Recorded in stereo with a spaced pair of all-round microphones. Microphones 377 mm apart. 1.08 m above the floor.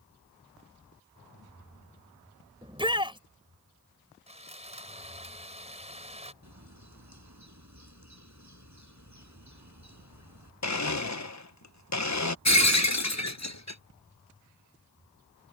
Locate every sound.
2.6 s a shout: 15° right (ahead or behind)
4.3 s sawing: 15° right (ahead or behind)
6.4 s a bird: 45° right (ahead or behind)
10.6 s a blender: 45° left (ahead or behind)
12.4 s breaking glass: 45° left (ahead or behind)